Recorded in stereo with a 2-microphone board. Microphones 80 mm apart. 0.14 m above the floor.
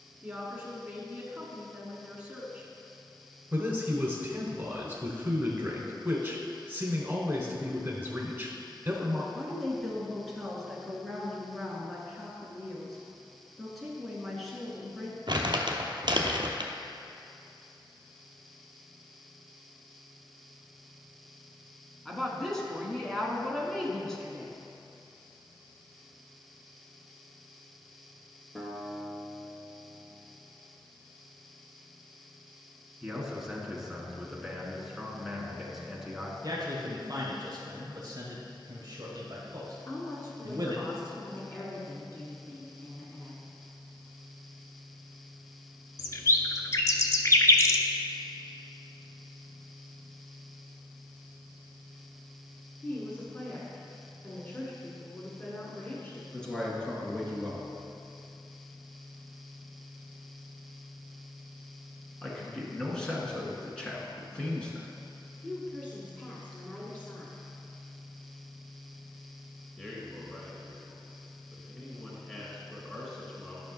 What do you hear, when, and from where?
0.2 s a woman speaking: 15° right (ahead or behind), 1.3 m
3.5 s a man speaking: 20° right (ahead or behind), 1.1 m
9.3 s a woman speaking: centre (ahead or behind), 1.6 m
15.3 s crumpling: 65° right (ahead or behind), 0.7 m
22.1 s a woman speaking: 5° left (ahead or behind), 1.1 m
28.6 s a guitar: 5° left (ahead or behind), 1.4 m
33.0 s a man speaking: 5° right (ahead or behind), 1.2 m
36.4 s a man speaking: 45° right (ahead or behind), 1.7 m
39.9 s a woman speaking: 30° left (ahead or behind), 1.3 m
46.0 s a bird: 40° left (ahead or behind), 0.5 m
52.8 s a woman speaking: 25° left (ahead or behind), 1.3 m
56.3 s a man speaking: 10° left (ahead or behind), 1.7 m
62.2 s a man speaking: 10° left (ahead or behind), 1.5 m
65.4 s a woman speaking: 20° left (ahead or behind), 1.1 m
69.8 s a man speaking: 15° left (ahead or behind), 1.5 m